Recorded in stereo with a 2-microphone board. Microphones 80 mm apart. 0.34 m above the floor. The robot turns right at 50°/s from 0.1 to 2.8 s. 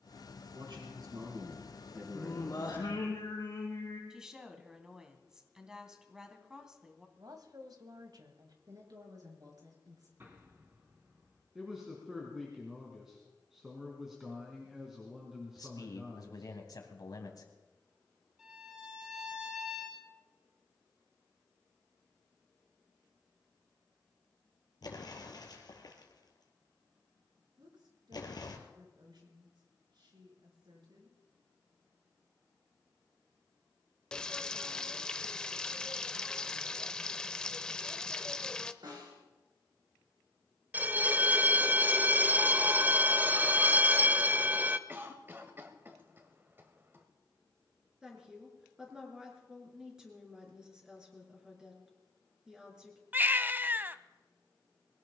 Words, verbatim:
What should his mom have narrated? She showed her annoyance and asked rather crossly why. Ross rose larger and Finnetor was unbolted instantly. It was the third week in August. Summer was dying as a London summer Speed dies. was within acceptable limits. Luke's done with oceans, she asserted. Thank you, but my wife won't need to remind Missus Ellsworth of her debt, he answered.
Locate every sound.
0.5 s a man speaking: 85° right, 5 m; by 3.1 s 25° left, 5 m
2.1 s singing: 30° left, 5.5 m; by 4.0 s 60° left, 5.5 m
4.1 s a woman speaking: 5° right (ahead or behind), 2 m
7.2 s a woman speaking: 55° right (ahead or behind), 1.9 m
8.7 s a woman speaking: 55° right (ahead or behind), 5.5 m
10.2 s an explosion: 30° right (ahead or behind), 3.5 m
11.6 s a man speaking: 5° right (ahead or behind), 3 m
15.6 s a man speaking: 55° left (ahead or behind), 2.5 m
18.4 s a violin: 10° right (ahead or behind), 9 m
24.8 s an explosion: 60° left (ahead or behind), 2.5 m
27.6 s a woman speaking: 75° right (ahead or behind), 5.5 m
34.1 s frying: 10° left (ahead or behind), 0.6 m
38.8 s a snare drum: 75° right (ahead or behind), 6.5 m
40.7 s a bell: 25° right (ahead or behind), 0.6 m
44.9 s a cough: 30° right (ahead or behind), 1.2 m
48.0 s a woman speaking: 10° right (ahead or behind), 5 m
53.1 s a baby crying: 25° right (ahead or behind), 0.6 m